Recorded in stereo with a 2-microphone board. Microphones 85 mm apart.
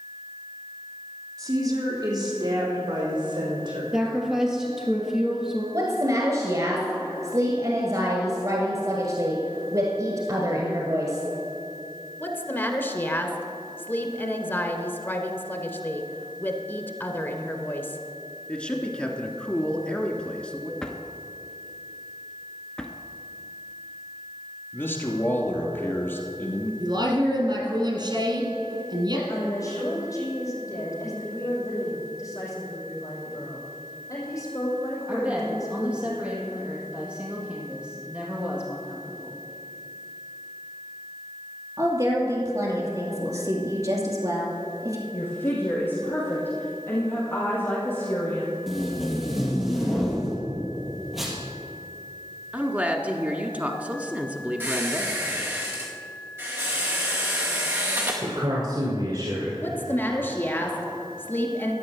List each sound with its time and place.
1.4 s a woman speaking: 50° right (ahead or behind), 3.5 m; by 3.8 s 70° right (ahead or behind), 5.5 m
3.9 s a woman speaking: 5° right (ahead or behind), 3 m
5.7 s a woman speaking: 45° right (ahead or behind), 1.6 m
12.2 s a woman speaking: 25° left (ahead or behind), 1.2 m
18.5 s a man speaking: 10° left (ahead or behind), 1.3 m
20.8 s a drawer: 10° left (ahead or behind), 1.0 m
24.7 s a man speaking: 25° left (ahead or behind), 1.7 m
26.8 s a woman speaking: 60° right (ahead or behind), 3 m
29.3 s a woman speaking: 40° left (ahead or behind), 5 m
35.1 s a woman speaking: 15° right (ahead or behind), 3 m
41.8 s a woman speaking: 40° right (ahead or behind), 2.5 m
45.1 s a woman speaking: 25° left (ahead or behind), 3.5 m
48.7 s tape being pulled: 5° right (ahead or behind), 3 m
52.5 s a woman speaking: 20° right (ahead or behind), 1.1 m
54.6 s a squeak: 30° right (ahead or behind), 2 m
58.2 s a man speaking: 60° right (ahead or behind), 2.5 m
59.6 s a woman speaking: 25° left (ahead or behind), 1.8 m